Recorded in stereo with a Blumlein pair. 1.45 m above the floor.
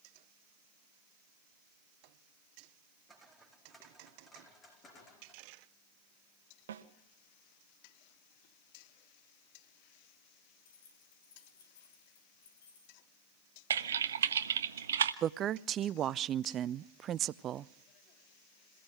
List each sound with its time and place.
3.1 s footsteps: 5° right, 4.5 m; by 5.4 s 30° left, 5 m
6.7 s a snare drum: 60° right, 1.8 m
10.7 s keys jangling: 60° left, 8 m
13.7 s typing on a keyboard: 65° right, 1.4 m
15.2 s a woman speaking: 30° right, 0.5 m